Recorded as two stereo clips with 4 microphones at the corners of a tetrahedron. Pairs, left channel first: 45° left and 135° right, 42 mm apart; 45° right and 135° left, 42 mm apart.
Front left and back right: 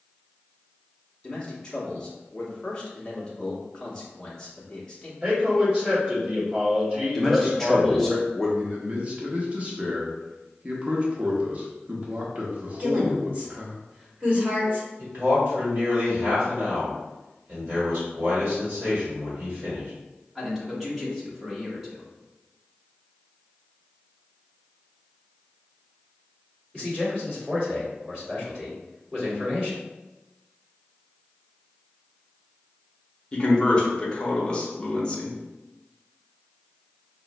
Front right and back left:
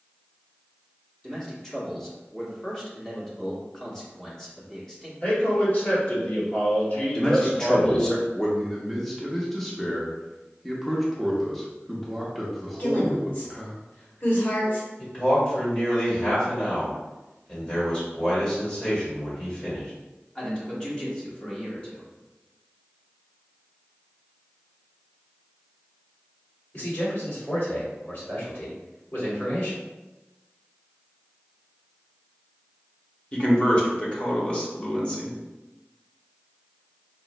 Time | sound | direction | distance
1.2 | a man speaking | 10° left | 0.8 m
5.2 | a man speaking | 75° right | 1.8 m
7.2 | a man speaking | 25° right | 0.8 m
8.6 | a man speaking | 130° right | 0.7 m
12.8 | a woman speaking | 85° right | 2.0 m
15.0 | a man speaking | 95° right | 1.6 m
20.4 | a man speaking | 60° right | 1.1 m
26.7 | a man speaking | 75° right | 2.0 m
33.3 | a man speaking | 5° right | 0.9 m